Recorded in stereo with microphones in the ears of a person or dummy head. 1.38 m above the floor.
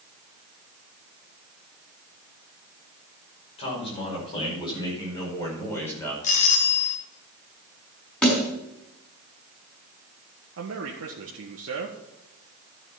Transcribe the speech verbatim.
Tom's monoplane was making no more noise now. A Merry Christmas to you, sir.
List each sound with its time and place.
3.6 s a man speaking: 35° left (ahead or behind), 5.5 m; by 6.1 s 15° left (ahead or behind), 5.5 m
6.2 s a doorbell: 40° left (ahead or behind), 1.6 m
8.2 s a snare drum: 10° left (ahead or behind), 5.5 m
10.6 s a man speaking: 70° right (ahead or behind), 1.4 m